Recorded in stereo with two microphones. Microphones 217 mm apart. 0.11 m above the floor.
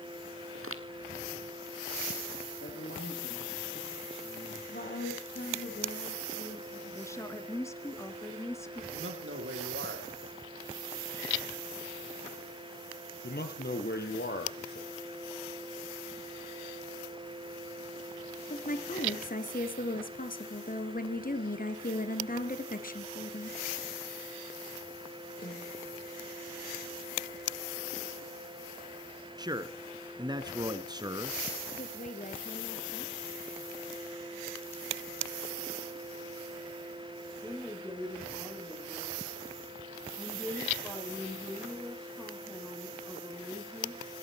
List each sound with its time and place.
0.6 s footsteps: 80° right, 1.8 m
2.6 s a man speaking: 60° left (ahead or behind), 8.5 m
4.7 s a woman speaking: 55° left (ahead or behind), 3.5 m
7.0 s a woman speaking: 15° left (ahead or behind), 1.3 m
8.9 s a man speaking: 70° right (ahead or behind), 4.5 m
13.2 s a man speaking: 50° left (ahead or behind), 2.5 m
18.5 s a woman speaking: 40° left (ahead or behind), 1.7 m
25.4 s a snare drum: 50° left (ahead or behind), 5 m
29.4 s a man speaking: 20° right (ahead or behind), 1.1 m
31.7 s a woman speaking: 40° left (ahead or behind), 1.9 m
37.4 s a woman speaking: 5° left (ahead or behind), 5 m